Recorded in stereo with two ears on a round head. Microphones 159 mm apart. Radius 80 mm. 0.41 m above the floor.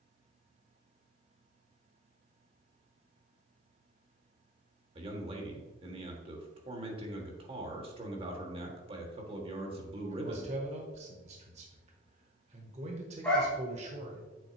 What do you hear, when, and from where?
5.0 s a man speaking: 30° right (ahead or behind), 1.5 m
10.1 s a man speaking: 40° right (ahead or behind), 1.3 m
13.2 s a dog barking: 5° left (ahead or behind), 2.5 m